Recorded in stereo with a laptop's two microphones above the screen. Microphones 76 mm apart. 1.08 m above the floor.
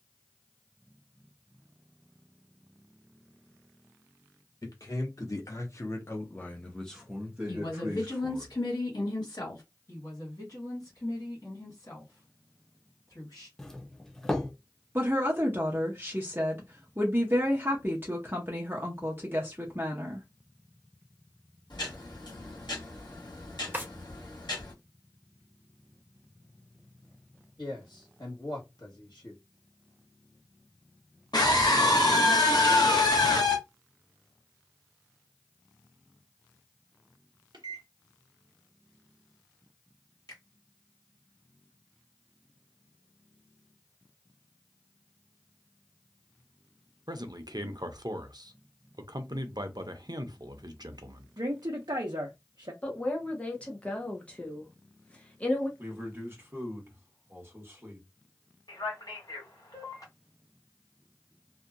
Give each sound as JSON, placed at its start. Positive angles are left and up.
{"t": 4.6, "sound": "a man speaking", "side_deg": 55, "distance_m": 1.4}
{"t": 7.5, "sound": "a woman speaking", "side_deg": 70, "distance_m": 1.6}
{"t": 9.9, "sound": "a woman speaking", "side_deg": 55, "distance_m": 1.6}
{"t": 13.6, "sound": "a doorbell", "side_deg": 10, "distance_m": 0.5}
{"t": 14.9, "sound": "a woman speaking", "side_deg": -25, "distance_m": 0.7}
{"t": 21.7, "sound": "ticking", "side_deg": 80, "distance_m": 1.2}
{"t": 23.7, "sound": "a drawer", "side_deg": -25, "distance_m": 0.8}
{"t": 27.6, "sound": "a man speaking", "side_deg": 75, "distance_m": 1.4}
{"t": 31.3, "sound": "a scream", "side_deg": 65, "distance_m": 1.1}
{"t": 37.5, "sound": "a microwave", "side_deg": -80, "distance_m": 0.7}
{"t": 40.3, "sound": "a finger snap", "side_deg": 65, "distance_m": 1.6}
{"t": 47.1, "sound": "a man speaking", "side_deg": -65, "distance_m": 0.6}
{"t": 51.4, "sound": "a woman speaking", "side_deg": -75, "distance_m": 0.6}
{"t": 52.8, "sound": "a woman speaking", "side_deg": 15, "distance_m": 0.7}
{"t": 55.8, "sound": "a man speaking", "side_deg": -30, "distance_m": 1.0}
{"t": 58.7, "sound": "a man speaking", "side_deg": 55, "distance_m": 1.5}